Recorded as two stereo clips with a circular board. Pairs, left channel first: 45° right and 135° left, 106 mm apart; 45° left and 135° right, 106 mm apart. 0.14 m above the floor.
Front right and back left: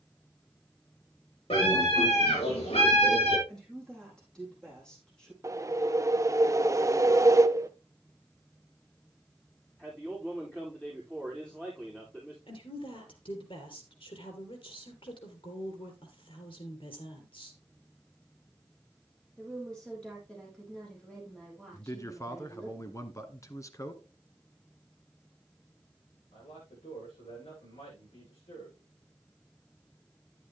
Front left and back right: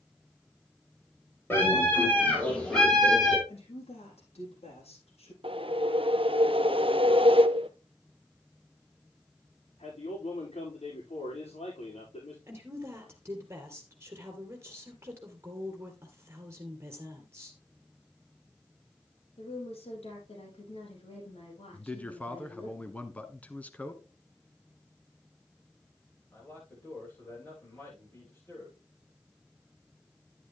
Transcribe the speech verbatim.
Had the old woman come the day before, it is likely enough that Mister And who that did best should have a rich circlet of gold worth a thousand bezants. The room was so dark that I could not have read my watch. Did your father have only one button to his coat? I locked the door so that nothing mightn't be disturbed.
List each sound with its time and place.
1.5 s a scream: 25° right, 7.5 m; by 3.4 s 45° right, 7 m
3.5 s a woman speaking: 35° left, 6 m
5.4 s a whoosh: 165° right, 0.5 m
9.8 s a man speaking: 35° left, 8 m
12.5 s a woman speaking: 75° right, 3 m
19.4 s a woman speaking: 35° left, 5.5 m
21.7 s a man speaking: 20° right, 1.1 m
26.3 s a man speaking: 20° right, 8.5 m